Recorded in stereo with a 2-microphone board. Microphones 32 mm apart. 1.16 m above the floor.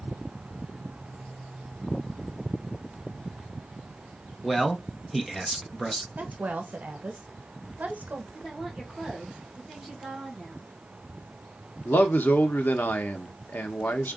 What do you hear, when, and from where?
4.4 s a man speaking: centre (ahead or behind), 0.8 m
6.2 s a woman speaking: 60° right (ahead or behind), 1.0 m
8.3 s a woman speaking: 10° right (ahead or behind), 1.7 m
11.8 s a man speaking: 75° left (ahead or behind), 0.8 m